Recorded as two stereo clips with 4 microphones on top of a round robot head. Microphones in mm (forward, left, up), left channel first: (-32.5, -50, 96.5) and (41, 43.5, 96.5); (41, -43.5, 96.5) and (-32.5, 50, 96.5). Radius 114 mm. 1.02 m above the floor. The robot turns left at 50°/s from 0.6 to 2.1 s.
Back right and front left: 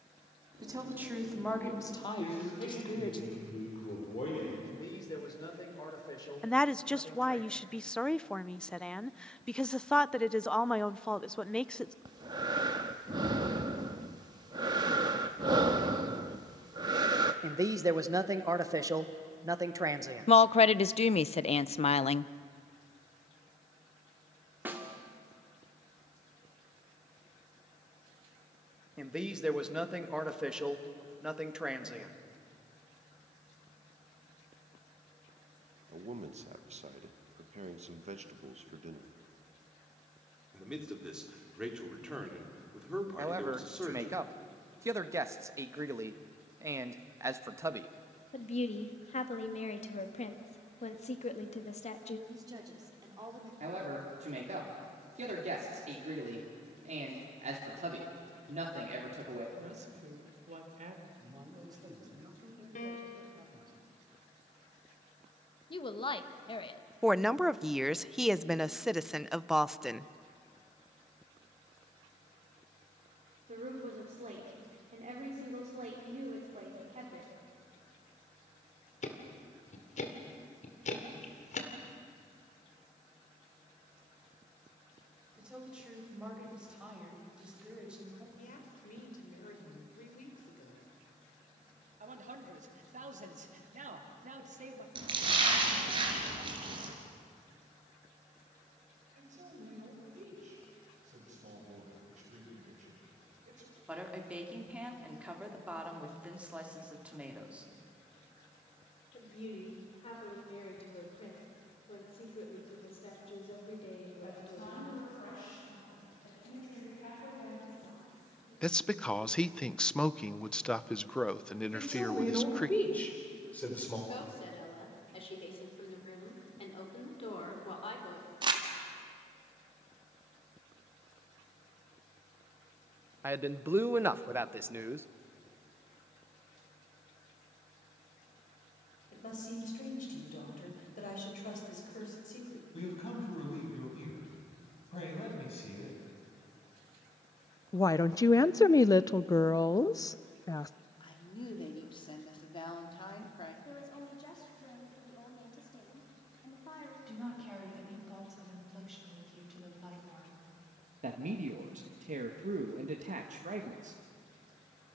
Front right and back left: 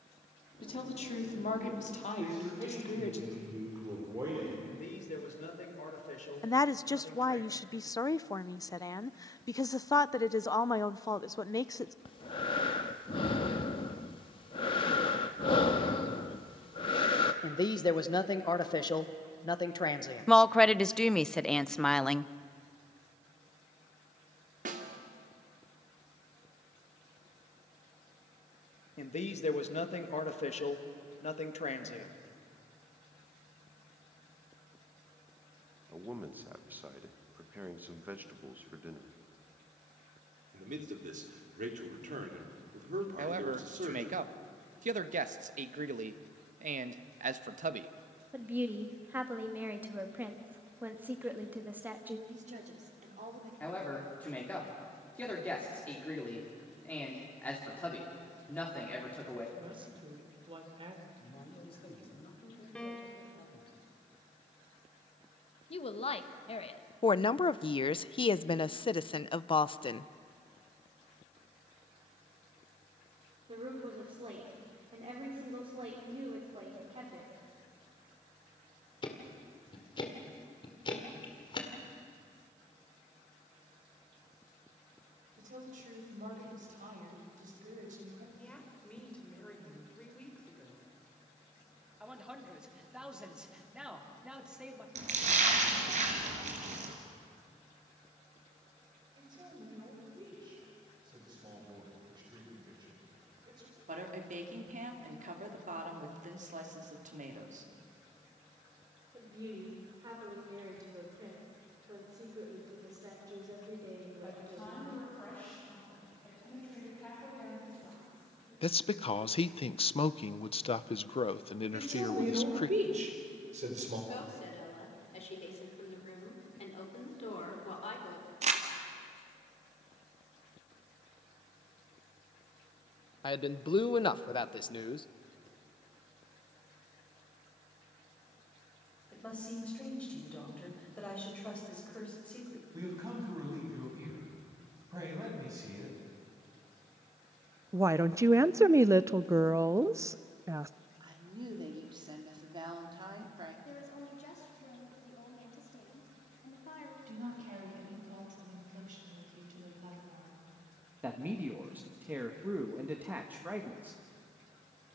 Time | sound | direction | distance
0.6 | a woman speaking | 5° right | 3 m
2.2 | a man speaking | 170° right | 4.5 m
4.6 | a man speaking | 70° right | 4 m
6.4 | a woman speaking | 50° right | 0.6 m
12.1 | breathing | 5° right | 0.6 m
17.4 | a man speaking | 5° right | 1.2 m
20.3 | a woman speaking | 135° right | 0.6 m
24.6 | a snare drum | 130° left | 1.9 m
29.0 | a man speaking | 30° right | 1.8 m
35.9 | a man speaking | 55° left | 1.5 m
40.5 | a man speaking | 135° left | 2.5 m
43.2 | a man speaking | 120° left | 1.0 m
48.3 | a woman speaking | 155° right | 1.6 m
52.3 | a woman speaking | 110° left | 3.5 m
53.6 | a man speaking | 25° left | 3 m
59.5 | a woman speaking | 80° left | 3.5 m
61.2 | a man speaking | 10° right | 5.5 m
62.8 | a piano | 135° right | 3.5 m
65.7 | a woman speaking | 85° right | 1.5 m
67.0 | a woman speaking | 35° right | 0.7 m
73.5 | a woman speaking | 85° left | 3 m
79.0 | ticking | 105° right | 2 m
85.4 | a woman speaking | 135° left | 6 m
88.4 | a woman speaking | 135° right | 4 m
92.0 | a man speaking | 45° left | 3.5 m
95.0 | a splash | 105° left | 3.5 m
99.2 | a man speaking | 75° left | 6 m
103.9 | a woman speaking | 130° left | 3 m
109.1 | a woman speaking | 170° right | 3 m
114.2 | a woman speaking | 125° right | 7.5 m
118.6 | a man speaking | 45° right | 0.8 m
121.7 | a man speaking | 155° left | 4.5 m
124.1 | a woman speaking | 85° right | 4.5 m
128.4 | crumpling | 105° left | 2.0 m
133.2 | a man speaking | 15° right | 0.8 m
139.1 | a woman speaking | 130° right | 6.5 m
142.7 | a man speaking | 170° right | 6.5 m
147.7 | a woman speaking | 175° right | 0.5 m
151.0 | a woman speaking | straight behind | 2.5 m
153.7 | a woman speaking | 75° right | 3 m
157.1 | a woman speaking | 140° left | 8 m
161.0 | a man speaking | 55° left | 1.3 m